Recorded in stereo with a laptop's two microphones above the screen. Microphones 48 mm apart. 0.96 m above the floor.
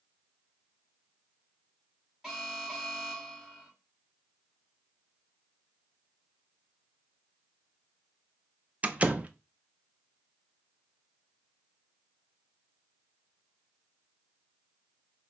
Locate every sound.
2.2 s an alarm: 10° right (ahead or behind), 2.5 m
8.8 s a door slam: 30° right (ahead or behind), 0.5 m